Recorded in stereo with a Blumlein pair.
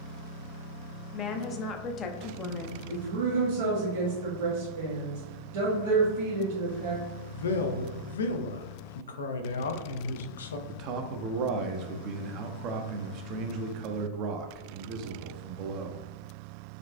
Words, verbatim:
Man has not protected women. They threw themselves against their breastbands, dug their feet into the peck. Villa, Villa, he cried out, and his accepted top of a rise would be an outcropping of strangely colored rock, invisible from below.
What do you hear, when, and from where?
1.1 s a woman speaking: 30° left, 0.6 m
2.9 s a woman speaking: 50° right, 1.2 m
7.3 s a man speaking: 65° left, 0.5 m
10.7 s a man speaking: 40° right, 0.6 m